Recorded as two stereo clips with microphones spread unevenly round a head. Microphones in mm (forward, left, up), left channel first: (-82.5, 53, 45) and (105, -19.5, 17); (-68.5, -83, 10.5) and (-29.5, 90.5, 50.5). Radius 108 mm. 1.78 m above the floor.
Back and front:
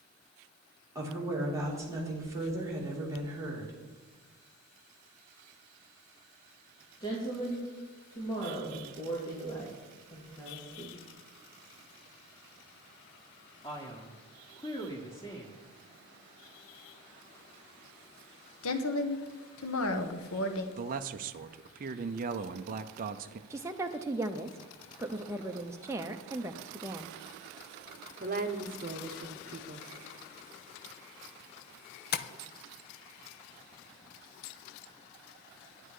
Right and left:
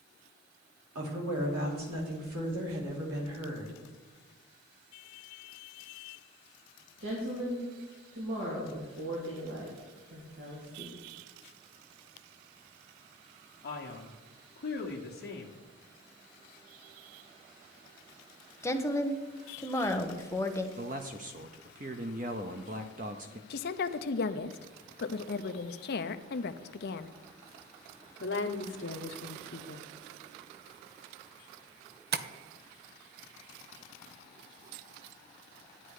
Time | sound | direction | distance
0.9 | a woman speaking | 55° left | 3 m
7.0 | a woman speaking | 90° left | 3 m
13.6 | a man speaking | 135° right | 1.3 m
18.6 | a woman speaking | straight behind | 1.0 m
20.8 | a man speaking | 30° left | 0.6 m
23.5 | a woman speaking | 105° right | 0.5 m
28.2 | a woman speaking | 70° right | 0.8 m
32.1 | tapping | 115° left | 0.6 m